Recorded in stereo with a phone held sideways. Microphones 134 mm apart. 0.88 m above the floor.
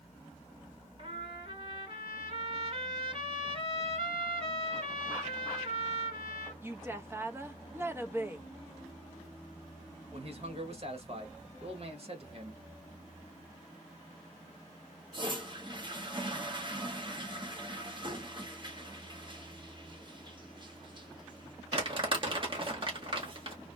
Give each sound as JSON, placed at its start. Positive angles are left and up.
{"t": 1.0, "sound": "a trumpet", "side_deg": -45, "distance_m": 3.5}
{"t": 6.6, "sound": "a woman speaking", "side_deg": -20, "distance_m": 0.9}
{"t": 10.1, "sound": "a man speaking", "side_deg": -50, "distance_m": 1.3}
{"t": 15.1, "sound": "a toilet flushing", "side_deg": -35, "distance_m": 1.2}
{"t": 21.7, "sound": "crumpling", "side_deg": -40, "distance_m": 1.7}